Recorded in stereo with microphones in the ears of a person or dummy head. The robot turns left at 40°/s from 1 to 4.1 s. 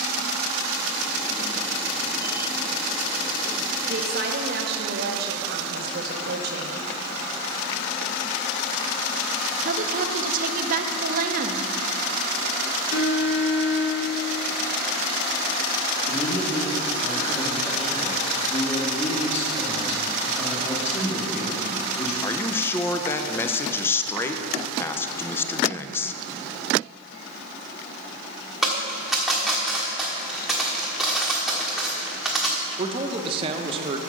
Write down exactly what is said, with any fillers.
The exciting national election contest was approaching. Tell the captain to take me back to the land. Are you sure that message is straight? Asked Mister Jenks. We're told that the sound was heard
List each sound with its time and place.
3.9 s a woman speaking: 55° right (ahead or behind), 1.1 m; by 6.7 s 50° right (ahead or behind), 1.1 m
9.6 s a woman speaking: 45° right (ahead or behind), 0.7 m
12.9 s an alarm: 85° left, 3 m
16.1 s a man speaking: 45° left (ahead or behind), 2.5 m
22.2 s a man speaking: 15° left (ahead or behind), 0.5 m
28.6 s a dropped coin: 5° right (ahead or behind), 1.3 m
32.8 s a man speaking: 30° right (ahead or behind), 0.8 m